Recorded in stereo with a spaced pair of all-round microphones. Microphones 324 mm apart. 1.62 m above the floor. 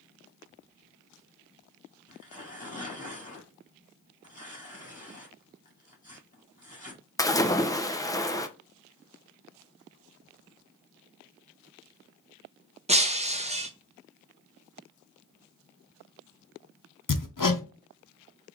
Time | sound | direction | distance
2.1 | tearing paper | 25° left (ahead or behind) | 2.5 m
7.2 | a splash | 10° left (ahead or behind) | 0.6 m
12.9 | breaking glass | 20° right (ahead or behind) | 0.7 m
17.1 | hammering | 75° left (ahead or behind) | 0.8 m